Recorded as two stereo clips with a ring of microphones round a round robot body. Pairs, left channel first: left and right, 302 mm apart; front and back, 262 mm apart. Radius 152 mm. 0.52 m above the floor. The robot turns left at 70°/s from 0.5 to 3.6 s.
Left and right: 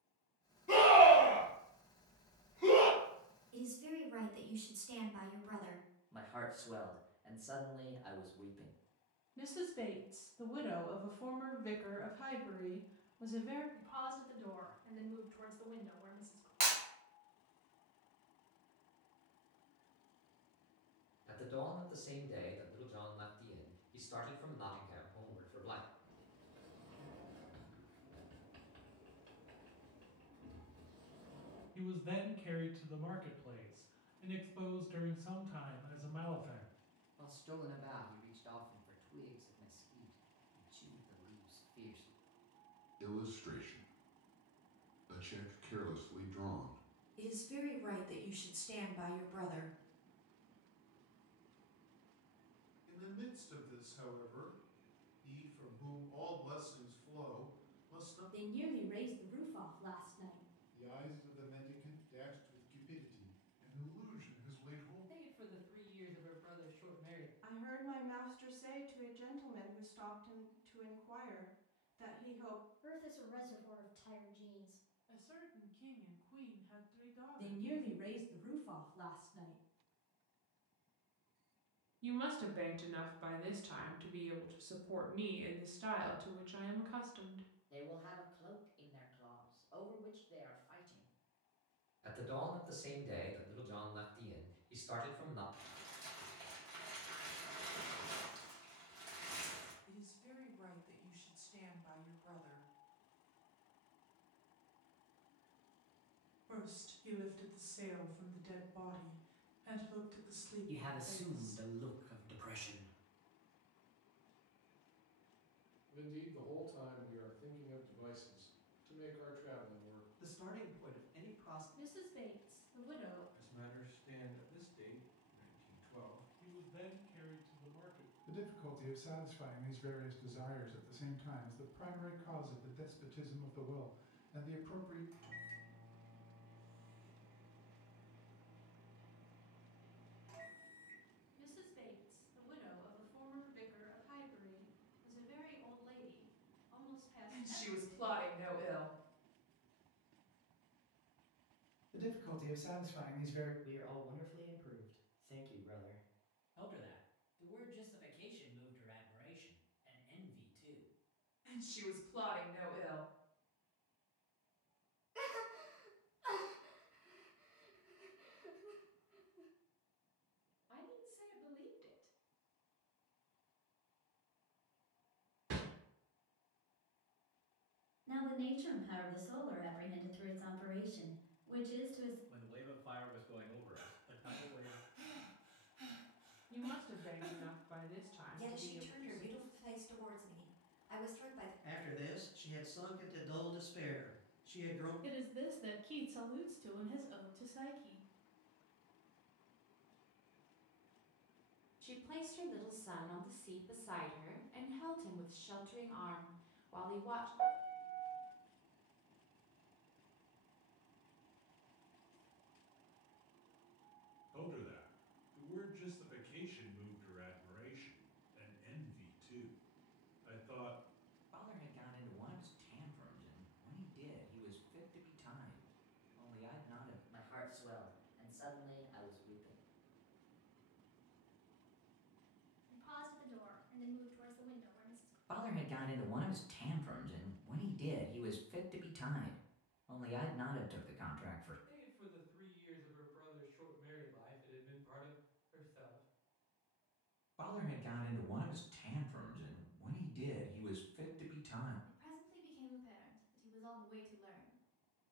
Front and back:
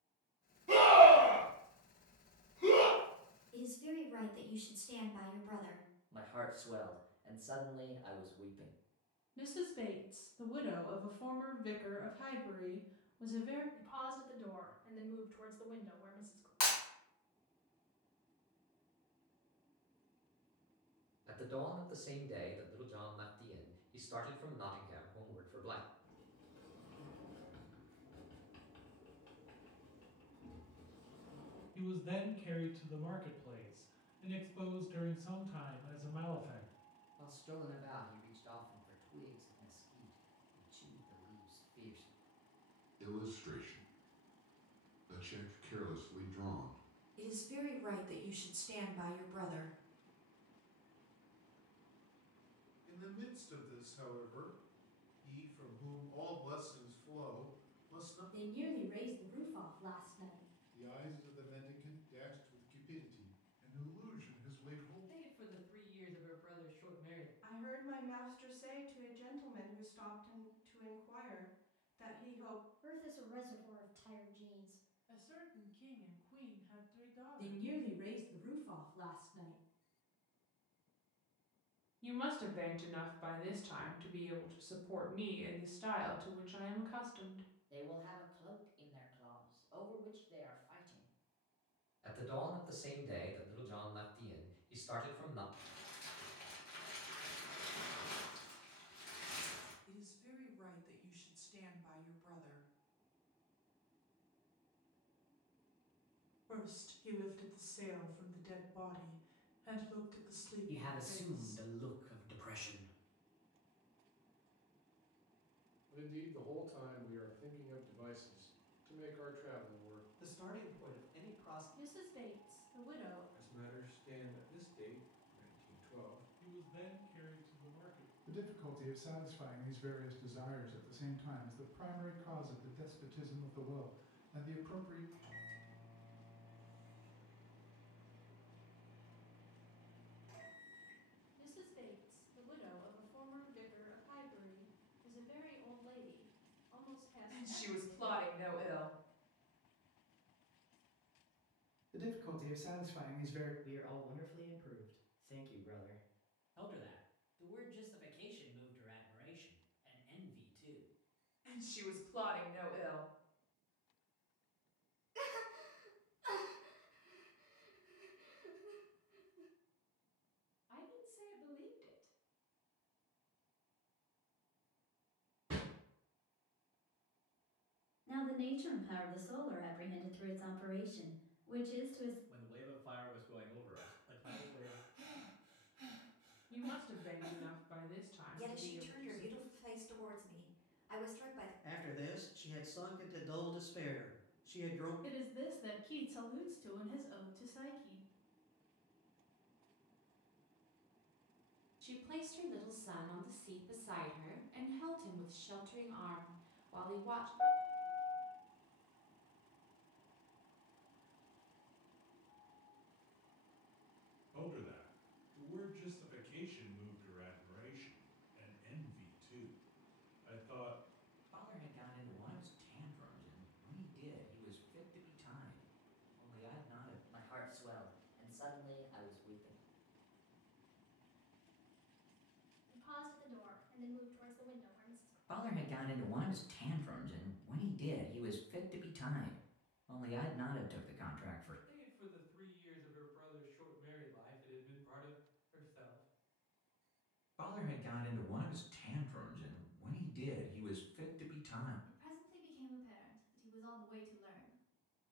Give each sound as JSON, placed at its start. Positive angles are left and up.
{"t": 0.7, "sound": "a scream", "azimuth_deg": 140, "distance_m": 1.3}
{"t": 3.5, "sound": "a woman speaking", "azimuth_deg": -65, "distance_m": 0.9}
{"t": 6.1, "sound": "a man speaking", "azimuth_deg": 180, "distance_m": 0.8}
{"t": 9.4, "sound": "a woman speaking", "azimuth_deg": 30, "distance_m": 0.7}
{"t": 13.7, "sound": "a woman speaking", "azimuth_deg": -80, "distance_m": 1.2}
{"t": 16.6, "sound": "breaking glass", "azimuth_deg": -35, "distance_m": 1.2}
{"t": 21.3, "sound": "a man speaking", "azimuth_deg": 120, "distance_m": 1.1}
{"t": 26.0, "sound": "a sliding door", "azimuth_deg": -25, "distance_m": 1.2}
{"t": 31.8, "sound": "a man speaking", "azimuth_deg": -5, "distance_m": 1.1}
{"t": 37.2, "sound": "a man speaking", "azimuth_deg": -140, "distance_m": 0.7}
{"t": 43.0, "sound": "a man speaking", "azimuth_deg": -140, "distance_m": 0.7}
{"t": 47.2, "sound": "a woman speaking", "azimuth_deg": 165, "distance_m": 0.8}
{"t": 52.9, "sound": "a man speaking", "azimuth_deg": 35, "distance_m": 1.7}
{"t": 58.3, "sound": "a woman speaking", "azimuth_deg": -145, "distance_m": 0.8}
{"t": 60.7, "sound": "a man speaking", "azimuth_deg": 40, "distance_m": 1.3}
{"t": 63.6, "sound": "a man speaking", "azimuth_deg": -15, "distance_m": 1.7}
{"t": 65.1, "sound": "a man speaking", "azimuth_deg": -20, "distance_m": 0.9}
{"t": 67.4, "sound": "a woman speaking", "azimuth_deg": -25, "distance_m": 1.7}
{"t": 72.8, "sound": "a woman speaking", "azimuth_deg": 105, "distance_m": 0.7}
{"t": 75.1, "sound": "a woman speaking", "azimuth_deg": 30, "distance_m": 0.9}
{"t": 77.4, "sound": "a woman speaking", "azimuth_deg": 45, "distance_m": 1.9}
{"t": 82.0, "sound": "a woman speaking", "azimuth_deg": -90, "distance_m": 0.7}
{"t": 87.7, "sound": "a man speaking", "azimuth_deg": 140, "distance_m": 1.1}
{"t": 92.0, "sound": "a man speaking", "azimuth_deg": -90, "distance_m": 1.5}
{"t": 95.5, "sound": "crumpling", "azimuth_deg": -20, "distance_m": 1.1}
{"t": 99.9, "sound": "a woman speaking", "azimuth_deg": 90, "distance_m": 1.5}
{"t": 106.5, "sound": "a woman speaking", "azimuth_deg": -70, "distance_m": 1.2}
{"t": 110.7, "sound": "a man speaking", "azimuth_deg": -60, "distance_m": 0.9}
{"t": 115.9, "sound": "a man speaking", "azimuth_deg": 110, "distance_m": 1.3}
{"t": 120.2, "sound": "a man speaking", "azimuth_deg": 70, "distance_m": 1.2}
{"t": 121.8, "sound": "a woman speaking", "azimuth_deg": 135, "distance_m": 0.9}
{"t": 123.3, "sound": "a man speaking", "azimuth_deg": 75, "distance_m": 1.1}
{"t": 126.4, "sound": "a man speaking", "azimuth_deg": 20, "distance_m": 1.0}
{"t": 128.3, "sound": "a man speaking", "azimuth_deg": 125, "distance_m": 1.6}
{"t": 135.1, "sound": "a microwave", "azimuth_deg": -140, "distance_m": 0.7}
{"t": 141.4, "sound": "a woman speaking", "azimuth_deg": 40, "distance_m": 1.4}
{"t": 147.3, "sound": "a woman speaking", "azimuth_deg": 40, "distance_m": 1.2}
{"t": 151.9, "sound": "a man speaking", "azimuth_deg": 145, "distance_m": 1.2}
{"t": 153.6, "sound": "a man speaking", "azimuth_deg": -35, "distance_m": 0.9}
{"t": 156.6, "sound": "a man speaking", "azimuth_deg": 80, "distance_m": 1.2}
{"t": 161.4, "sound": "a woman speaking", "azimuth_deg": 50, "distance_m": 1.1}
{"t": 165.2, "sound": "a gasp", "azimuth_deg": -175, "distance_m": 0.6}
{"t": 170.7, "sound": "a woman speaking", "azimuth_deg": 35, "distance_m": 1.2}
{"t": 175.5, "sound": "a whoosh", "azimuth_deg": -105, "distance_m": 0.7}
{"t": 178.1, "sound": "a woman speaking", "azimuth_deg": -15, "distance_m": 1.5}
{"t": 182.3, "sound": "a man speaking", "azimuth_deg": -120, "distance_m": 0.6}
{"t": 183.8, "sound": "breathing", "azimuth_deg": -140, "distance_m": 0.6}
{"t": 186.5, "sound": "a woman speaking", "azimuth_deg": 5, "distance_m": 0.7}
{"t": 188.4, "sound": "a woman speaking", "azimuth_deg": 50, "distance_m": 1.4}
{"t": 191.6, "sound": "a man speaking", "azimuth_deg": 70, "distance_m": 0.8}
{"t": 195.0, "sound": "a woman speaking", "azimuth_deg": -65, "distance_m": 0.6}
{"t": 201.8, "sound": "a woman speaking", "azimuth_deg": 170, "distance_m": 0.8}
{"t": 207.4, "sound": "a piano", "azimuth_deg": -80, "distance_m": 0.8}
{"t": 214.3, "sound": "a man speaking", "azimuth_deg": -160, "distance_m": 0.9}
{"t": 221.3, "sound": "a man speaking", "azimuth_deg": -140, "distance_m": 0.8}
{"t": 227.1, "sound": "a man speaking", "azimuth_deg": 55, "distance_m": 1.4}
{"t": 232.7, "sound": "a woman speaking", "azimuth_deg": -130, "distance_m": 0.9}
{"t": 235.3, "sound": "a man speaking", "azimuth_deg": 0, "distance_m": 0.8}
{"t": 241.7, "sound": "a man speaking", "azimuth_deg": -15, "distance_m": 1.6}
{"t": 247.4, "sound": "a man speaking", "azimuth_deg": 30, "distance_m": 1.0}
{"t": 251.8, "sound": "a woman speaking", "azimuth_deg": 50, "distance_m": 1.7}